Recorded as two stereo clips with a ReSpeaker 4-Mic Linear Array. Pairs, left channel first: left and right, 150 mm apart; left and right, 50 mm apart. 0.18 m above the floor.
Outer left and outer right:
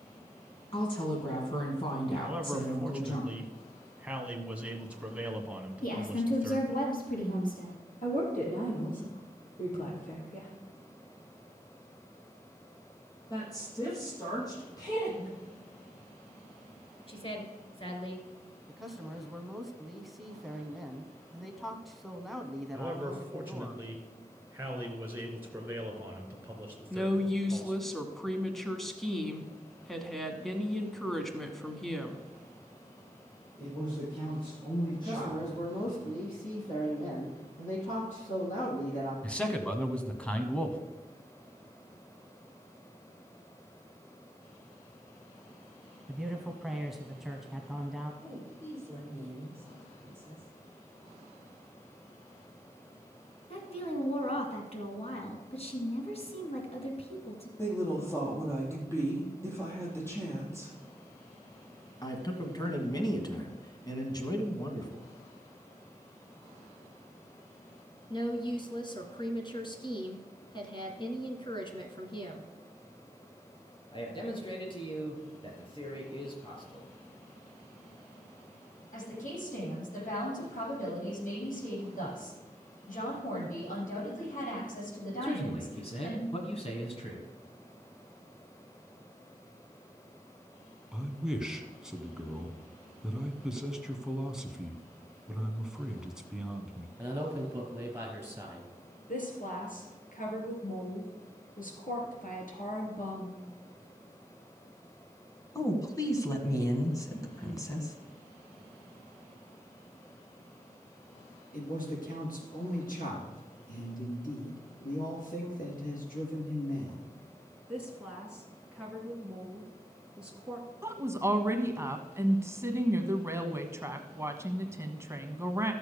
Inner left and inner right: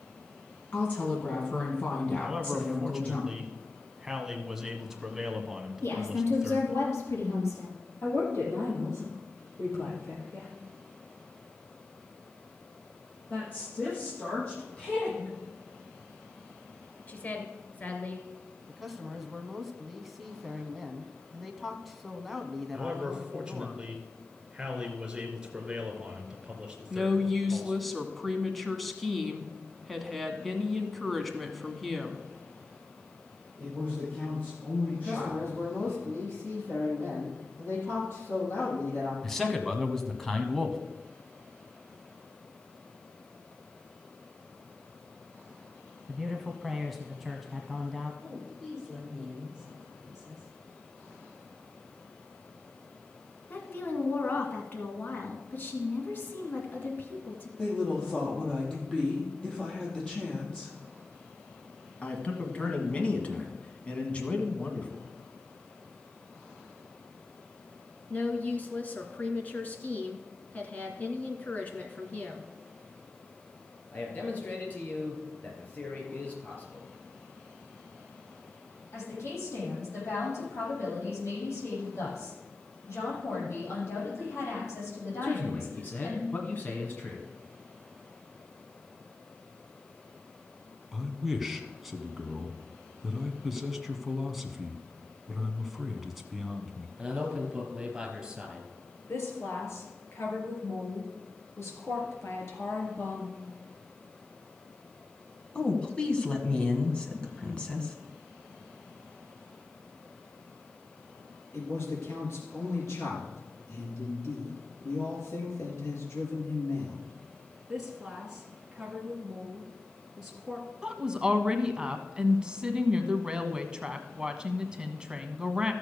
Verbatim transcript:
I'll telegraph her and find out. However, unfortunately, Hallie was able to prevail upon him to yes, publish the third. Yes, was pretty homestead. I worked at Niles, replied Fenric. That stiff-starched pig! She said, sadly. The customers were mostly seafaring men, and they talked so loudly that However, I fortunately, Hallie was able to prevail upon him to publish the third. No useless or premature scheme had had any encouragement from him. It was the Count's only child. Customers were mostly seafaring men, and they talked so loudly that I... The second mother was the kind wolf. The beautiful prayers of the church had gone down. Oh, please let me in. That feeling wore off after a while, but she never seemed like other people to... They little thought what I could be if I had the chance. I took her turning many a time and enjoyed it wonderfully. No useless or premature scheme had had any encouragement from him. I have demonstrated to you that the theory is possible. As the case stands, the balance of probabilities may be stated thus. John Hornby undoubtedly had access to the diamonds. Certainly, he said. What you say is true. I wish, said the girl, that I possessed your philosophy, but I'm afraid it's beyond me. An unopened book lay by her side. This flask, covered with mold, was corked by a tarred bung. Oh, please let me in, said the princess. It was the Count's only child, and indeed, we all think that it has driven him mad. This flask, covered with mold, was corked. Spot was already up and sitting near the railway track watching the tin train go round.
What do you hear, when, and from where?
0.7 s a woman speaking: 35° left (ahead or behind), 1.8 m
2.2 s a man speaking: 10° right (ahead or behind), 1.4 m
5.8 s a woman speaking: 65° left (ahead or behind), 3.5 m
8.0 s a woman speaking: 60° left (ahead or behind), 6 m
13.3 s a woman speaking: 25° left (ahead or behind), 6.5 m
17.1 s a woman speaking: 35° left (ahead or behind), 2.5 m
18.7 s a man speaking: centre (ahead or behind), 1.4 m
22.7 s a man speaking: 15° right (ahead or behind), 3 m
26.9 s a woman speaking: centre (ahead or behind), 1.4 m
33.6 s a man speaking: 30° left (ahead or behind), 6 m
34.9 s a man speaking: 50° left (ahead or behind), 7 m
39.2 s a man speaking: 5° left (ahead or behind), 1.1 m
46.1 s a man speaking: centre (ahead or behind), 1.2 m
48.2 s a woman speaking: 15° left (ahead or behind), 6 m
53.5 s a woman speaking: 40° left (ahead or behind), 2 m
57.6 s a woman speaking: 15° left (ahead or behind), 5 m
62.0 s a man speaking: 25° left (ahead or behind), 1.6 m
68.1 s a woman speaking: 30° left (ahead or behind), 1.9 m
73.9 s a man speaking: 35° left (ahead or behind), 3.5 m
78.9 s a woman speaking: 60° left (ahead or behind), 7 m
85.2 s a man speaking: 40° left (ahead or behind), 1.6 m
90.9 s a man speaking: 5° right (ahead or behind), 1.4 m
97.0 s a man speaking: 10° right (ahead or behind), 3.5 m
99.1 s a woman speaking: 60° left (ahead or behind), 3.5 m
105.5 s a woman speaking: 20° left (ahead or behind), 1.4 m
111.5 s a man speaking: 65° left (ahead or behind), 4 m
117.7 s a woman speaking: 5° right (ahead or behind), 2.5 m
120.8 s a woman speaking: 20° right (ahead or behind), 1.1 m